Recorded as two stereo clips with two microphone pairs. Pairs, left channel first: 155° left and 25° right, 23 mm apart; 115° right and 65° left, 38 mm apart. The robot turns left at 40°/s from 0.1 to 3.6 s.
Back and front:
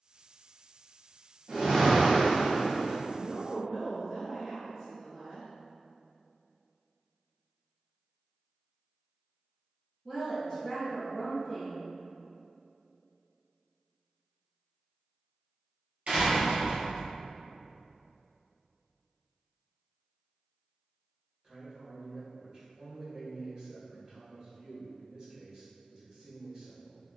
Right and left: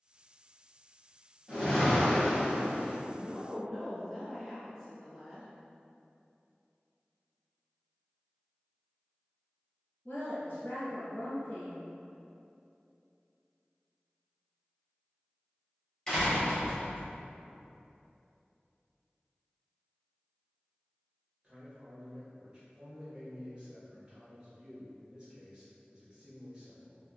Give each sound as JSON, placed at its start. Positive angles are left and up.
{"t": 1.5, "sound": "a whoosh", "azimuth_deg": 0, "distance_m": 1.8}
{"t": 3.2, "sound": "a woman speaking", "azimuth_deg": 5, "distance_m": 1.2}
{"t": 10.1, "sound": "a woman speaking", "azimuth_deg": -135, "distance_m": 1.4}
{"t": 16.1, "sound": "a door slam", "azimuth_deg": -35, "distance_m": 1.7}
{"t": 21.4, "sound": "a man speaking", "azimuth_deg": 10, "distance_m": 1.6}